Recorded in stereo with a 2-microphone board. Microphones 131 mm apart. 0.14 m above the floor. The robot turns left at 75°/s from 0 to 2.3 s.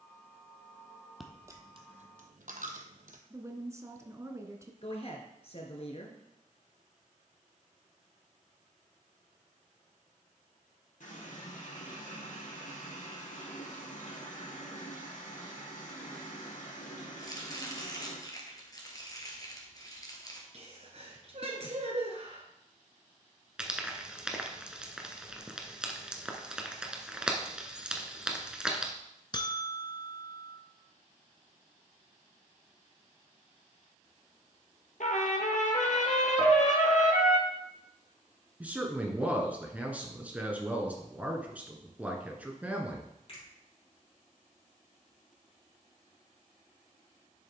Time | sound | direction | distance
1.2 | a dropped coin | centre (ahead or behind) | 1.0 m
3.3 | a woman speaking | 20° right (ahead or behind) | 1.2 m
4.8 | a man speaking | 45° left (ahead or behind) | 2 m
11.0 | a running tap | 70° left (ahead or behind) | 3 m
17.2 | chopping | 25° left (ahead or behind) | 1.8 m
20.5 | a sneeze | 50° right (ahead or behind) | 1.6 m
23.6 | frying | 5° right (ahead or behind) | 1.2 m
29.3 | a buzzer | 35° left (ahead or behind) | 0.9 m
35.0 | a trumpet | 65° left (ahead or behind) | 1.6 m
36.4 | a piano | 10° left (ahead or behind) | 1.2 m
38.6 | a man speaking | 10° right (ahead or behind) | 1.7 m
43.3 | a finger snap | 45° left (ahead or behind) | 4 m